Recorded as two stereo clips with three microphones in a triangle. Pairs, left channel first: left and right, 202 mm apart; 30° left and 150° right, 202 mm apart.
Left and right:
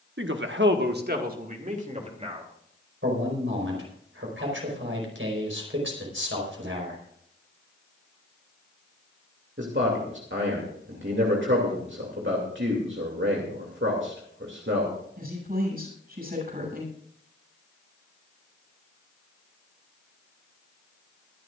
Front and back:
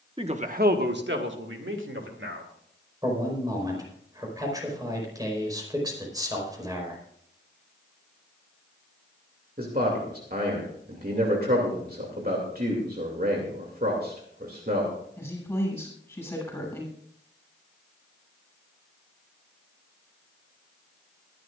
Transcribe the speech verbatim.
Think of the hell those devils will be making of it now. For one moment, her petrified gaze fixed itself there. His body was iron, and he never troubled himself about dews or rain or frost or snow. "As you please," she said curtly.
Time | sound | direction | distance
0.2 | a man speaking | 85° right | 1.3 m
3.0 | a man speaking | 80° right | 4.5 m
9.6 | a man speaking | 110° right | 2.5 m
15.2 | a woman speaking | 50° right | 6.5 m